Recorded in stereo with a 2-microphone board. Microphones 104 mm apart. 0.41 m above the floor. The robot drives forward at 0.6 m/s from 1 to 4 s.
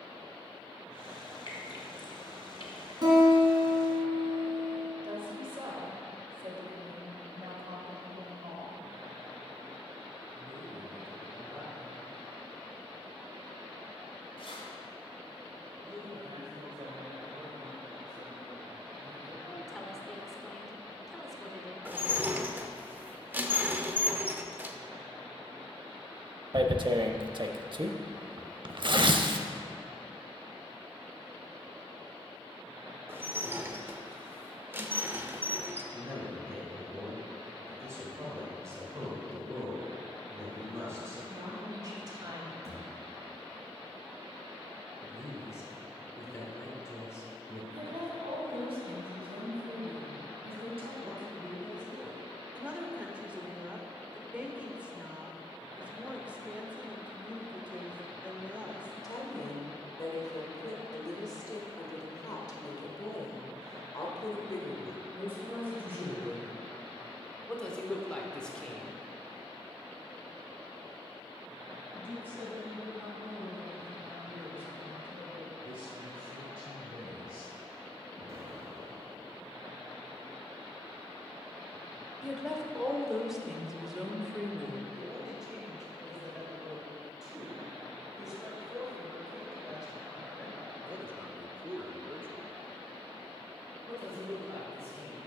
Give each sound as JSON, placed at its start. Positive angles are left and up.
{"t": 1.5, "sound": "dripping", "side_deg": 45, "distance_m": 1.5}
{"t": 3.0, "sound": "a guitar", "side_deg": -45, "distance_m": 1.8}
{"t": 5.0, "sound": "a woman speaking", "side_deg": -50, "distance_m": 1.4}
{"t": 10.3, "sound": "a woman speaking", "side_deg": -30, "distance_m": 2.0}
{"t": 14.4, "sound": "keys jangling", "side_deg": 55, "distance_m": 1.9}
{"t": 15.8, "sound": "a man speaking", "side_deg": -55, "distance_m": 1.3}
{"t": 19.5, "sound": "a woman speaking", "side_deg": 5, "distance_m": 0.9}
{"t": 21.9, "sound": "dishes clattering", "side_deg": -15, "distance_m": 0.6}
{"t": 26.5, "sound": "tearing paper", "side_deg": -50, "distance_m": 0.5}
{"t": 33.1, "sound": "dishes clattering", "side_deg": -20, "distance_m": 0.6}
{"t": 35.9, "sound": "a man speaking", "side_deg": -30, "distance_m": 1.9}
{"t": 41.3, "sound": "a woman speaking", "side_deg": -40, "distance_m": 1.9}
{"t": 42.6, "sound": "a thud", "side_deg": -90, "distance_m": 3.0}
{"t": 45.0, "sound": "a man speaking", "side_deg": 30, "distance_m": 1.6}
{"t": 47.7, "sound": "a woman speaking", "side_deg": -65, "distance_m": 2.5}
{"t": 51.0, "sound": "a man speaking", "side_deg": -50, "distance_m": 2.5}
{"t": 52.5, "sound": "a woman speaking", "side_deg": -15, "distance_m": 0.9}
{"t": 59.0, "sound": "a woman speaking", "side_deg": 35, "distance_m": 1.2}
{"t": 65.2, "sound": "a man speaking", "side_deg": -20, "distance_m": 2.5}
{"t": 67.5, "sound": "a man speaking", "side_deg": 10, "distance_m": 0.9}
{"t": 71.9, "sound": "a woman speaking", "side_deg": -20, "distance_m": 3.0}
{"t": 75.6, "sound": "a man speaking", "side_deg": -60, "distance_m": 2.5}
{"t": 78.2, "sound": "an explosion", "side_deg": -30, "distance_m": 1.4}
{"t": 82.2, "sound": "a woman speaking", "side_deg": -5, "distance_m": 1.0}
{"t": 84.9, "sound": "a woman speaking", "side_deg": -5, "distance_m": 2.0}
{"t": 90.8, "sound": "a man speaking", "side_deg": -20, "distance_m": 0.8}
{"t": 93.9, "sound": "a man speaking", "side_deg": -30, "distance_m": 2.5}